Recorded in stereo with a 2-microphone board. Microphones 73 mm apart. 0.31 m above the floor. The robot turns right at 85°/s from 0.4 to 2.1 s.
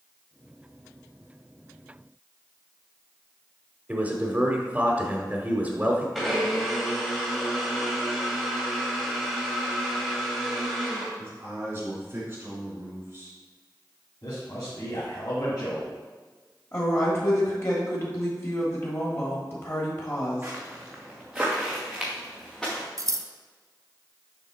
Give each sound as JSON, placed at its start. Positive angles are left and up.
{"t": 3.9, "sound": "a man speaking", "side_deg": -20, "distance_m": 0.9}
{"t": 6.2, "sound": "a blender", "side_deg": 0, "distance_m": 1.6}
{"t": 11.2, "sound": "a man speaking", "side_deg": -30, "distance_m": 3.0}
{"t": 14.2, "sound": "a man speaking", "side_deg": 50, "distance_m": 2.0}
{"t": 16.7, "sound": "a woman speaking", "side_deg": 35, "distance_m": 1.5}
{"t": 20.4, "sound": "footsteps", "side_deg": -25, "distance_m": 1.9}
{"t": 23.0, "sound": "scissors", "side_deg": -55, "distance_m": 0.6}